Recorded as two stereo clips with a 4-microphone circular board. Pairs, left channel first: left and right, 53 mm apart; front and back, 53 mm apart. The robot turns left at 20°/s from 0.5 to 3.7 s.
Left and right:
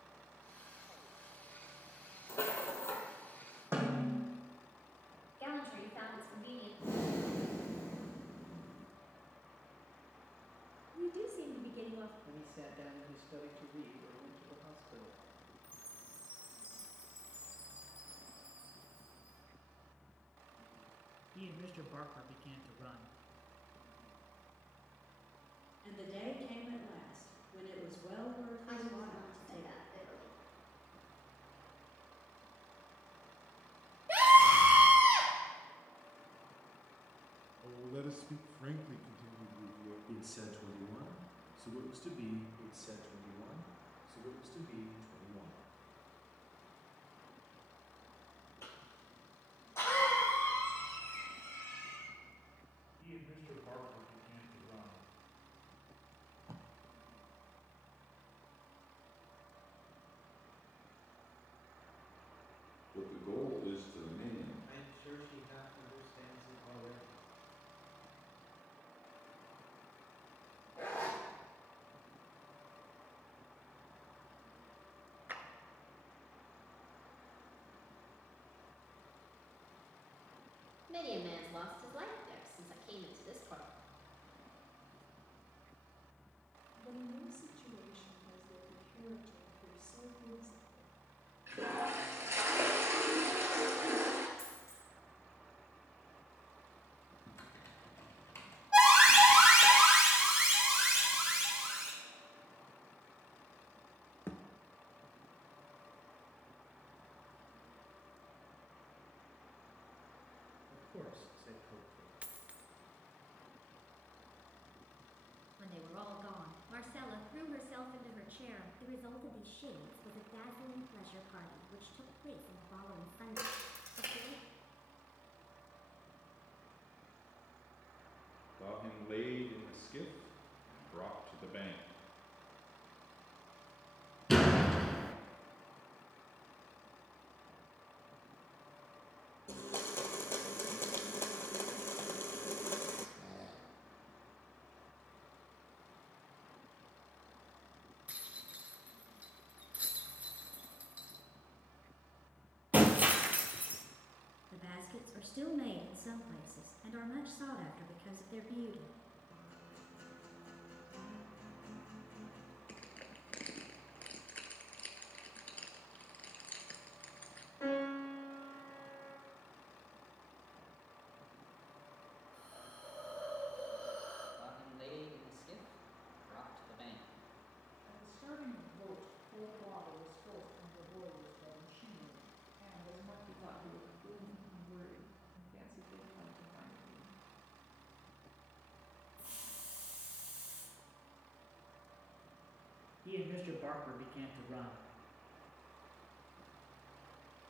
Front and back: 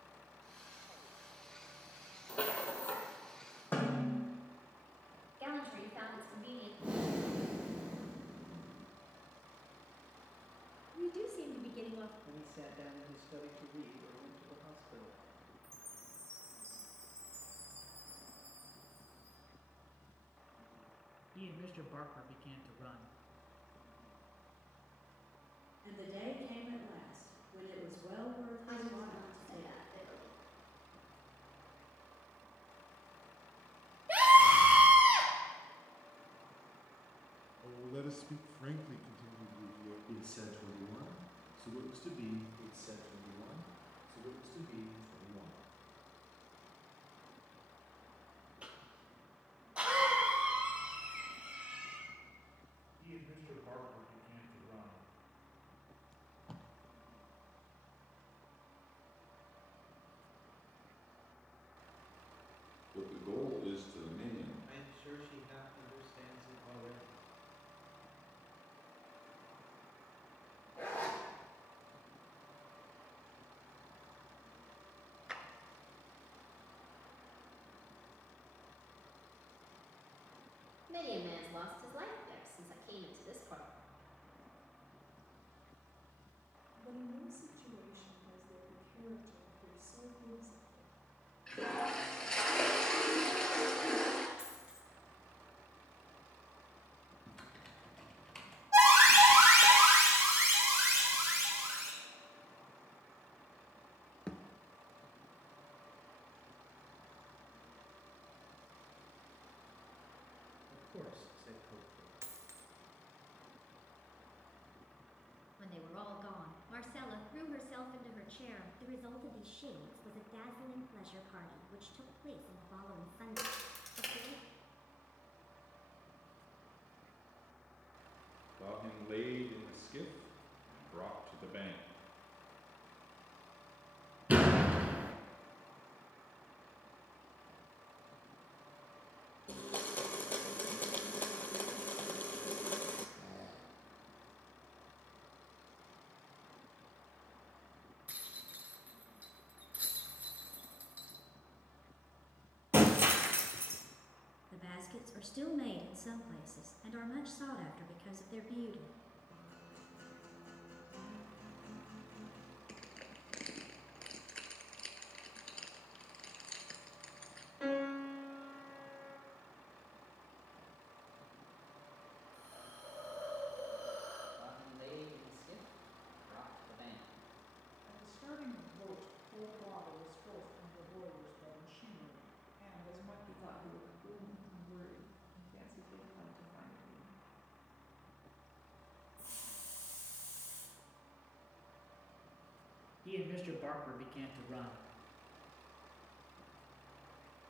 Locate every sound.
2.3 s a rattle: 65° left, 1.4 m; by 3.1 s 50° left, 1.4 m
3.7 s a snare drum: 50° right, 3 m
5.4 s a woman speaking: 130° left, 5.5 m
6.8 s breathing: 115° left, 3 m
10.9 s a woman speaking: 80° right, 1.9 m
12.2 s a man speaking: 135° right, 3 m
15.6 s a chime: 150° right, 5 m
21.4 s a man speaking: 15° right, 1.2 m
25.8 s a woman speaking: 160° left, 4 m
28.7 s a woman speaking: 30° left, 6 m
34.1 s a scream: 130° right, 2.5 m
37.6 s a man speaking: 65° right, 1.2 m
40.1 s a man speaking: 5° left, 1.8 m
42.6 s a man speaking: 170° right, 4 m
48.6 s a cough: 115° left, 2.5 m
53.0 s a man speaking: 145° left, 4.5 m
56.1 s tape being pulled: 80° right, 0.9 m
62.9 s a man speaking: 90° left, 3.5 m
64.7 s a man speaking: 110° left, 4 m
70.8 s a zipper: 50° left, 6 m
75.3 s a clap: 110° right, 1.1 m
80.9 s a woman speaking: 155° right, 4.5 m
86.8 s a woman speaking: 160° left, 4 m
91.5 s a toilet flushing: 75° right, 1.4 m
94.4 s a dropped coin: 105° left, 5.5 m
97.3 s typing on a keyboard: 75° left, 1.9 m
98.7 s an alarm: 160° right, 3.5 m
104.3 s a thud: 65° left, 0.8 m
110.7 s a man speaking: 135° right, 1.8 m
112.2 s a dropped coin: 155° right, 1.0 m
115.6 s a woman speaking: 55° right, 1.4 m
118.8 s a woman speaking: 115° left, 1.4 m
123.4 s a crack: 90° right, 4 m
128.6 s a man speaking: 140° left, 1.9 m
134.3 s a door slam: 170° left, 1.0 m
139.5 s a blender: 55° left, 0.8 m
143.2 s a squeak: 15° right, 2.5 m
148.1 s a rattle: 135° right, 0.6 m
152.7 s breaking glass: 140° right, 1.1 m
154.5 s a woman speaking: 70° right, 1.2 m
159.3 s a guitar: 135° right, 3 m
162.7 s crushing: 55° left, 0.8 m
167.6 s a piano: 105° left, 4.5 m
172.3 s a hiss: 25° left, 5 m
174.4 s a man speaking: 170° left, 3.5 m
177.9 s a woman speaking: 85° right, 2.5 m
183.3 s a woman speaking: 35° right, 4 m
189.2 s a hiss: 25° right, 4 m
193.1 s a man speaking: 85° right, 2.5 m